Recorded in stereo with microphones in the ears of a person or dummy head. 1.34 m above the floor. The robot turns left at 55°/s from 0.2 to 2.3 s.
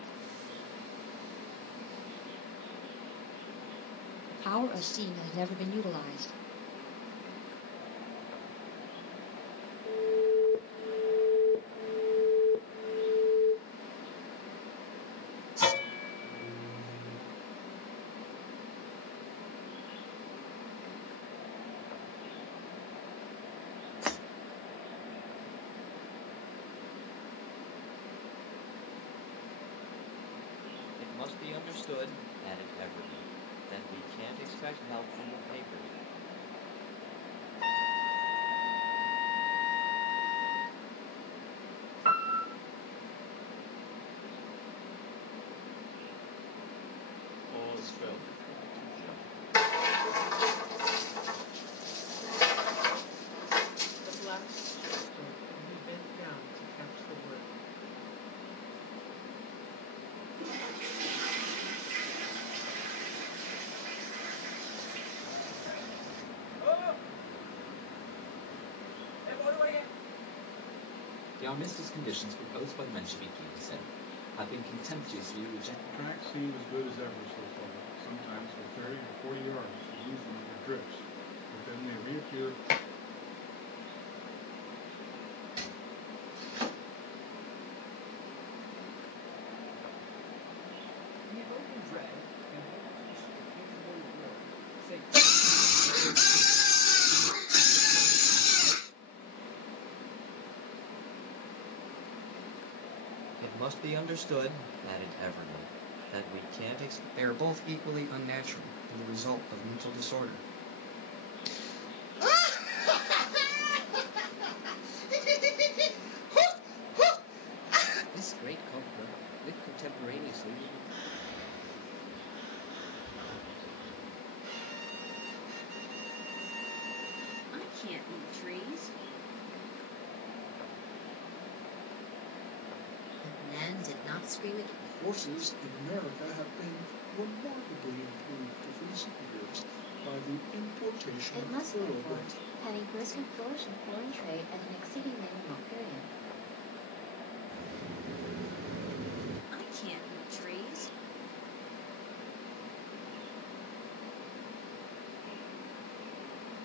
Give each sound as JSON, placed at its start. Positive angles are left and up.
{"t": 4.3, "sound": "a woman speaking", "side_deg": 45, "distance_m": 0.8}
{"t": 9.9, "sound": "an alarm", "side_deg": 70, "distance_m": 0.5}
{"t": 15.6, "sound": "a bell", "side_deg": 20, "distance_m": 1.7}
{"t": 24.1, "sound": "breaking glass", "side_deg": -5, "distance_m": 0.8}
{"t": 31.0, "sound": "a man speaking", "side_deg": 30, "distance_m": 0.6}
{"t": 37.6, "sound": "a trumpet", "side_deg": 60, "distance_m": 0.6}
{"t": 42.0, "sound": "a piano", "side_deg": -30, "distance_m": 2.0}
{"t": 47.3, "sound": "a man speaking", "side_deg": 50, "distance_m": 1.2}
{"t": 49.5, "sound": "a rattle", "side_deg": 20, "distance_m": 1.2}
{"t": 54.0, "sound": "a woman speaking", "side_deg": 15, "distance_m": 1.5}
{"t": 60.4, "sound": "a toilet flushing", "side_deg": -45, "distance_m": 0.7}
{"t": 65.2, "sound": "a shout", "side_deg": 65, "distance_m": 0.8}
{"t": 71.4, "sound": "a man speaking", "side_deg": 5, "distance_m": 1.7}
{"t": 75.8, "sound": "a man speaking", "side_deg": 30, "distance_m": 1.5}
{"t": 82.7, "sound": "dishes clattering", "side_deg": 50, "distance_m": 0.5}
{"t": 85.6, "sound": "chopping", "side_deg": -30, "distance_m": 2.5}
{"t": 91.3, "sound": "a man speaking", "side_deg": -35, "distance_m": 1.5}
{"t": 95.1, "sound": "a scream", "side_deg": 50, "distance_m": 1.9}
{"t": 103.4, "sound": "a man speaking", "side_deg": -85, "distance_m": 0.5}
{"t": 107.2, "sound": "a man speaking", "side_deg": -60, "distance_m": 0.7}
{"t": 111.5, "sound": "laughter", "side_deg": 55, "distance_m": 0.6}
{"t": 118.1, "sound": "a man speaking", "side_deg": 35, "distance_m": 0.7}
{"t": 120.9, "sound": "whispering", "side_deg": -25, "distance_m": 2.0}
{"t": 124.4, "sound": "a violin", "side_deg": -45, "distance_m": 1.0}
{"t": 127.5, "sound": "a woman speaking", "side_deg": 0, "distance_m": 1.7}
{"t": 133.2, "sound": "a woman speaking", "side_deg": 60, "distance_m": 1.0}
{"t": 134.8, "sound": "a man speaking", "side_deg": 40, "distance_m": 1.4}
{"t": 141.3, "sound": "a woman speaking", "side_deg": 10, "distance_m": 1.4}
{"t": 147.5, "sound": "a sliding door", "side_deg": -50, "distance_m": 0.5}
{"t": 149.5, "sound": "a woman speaking", "side_deg": 75, "distance_m": 1.2}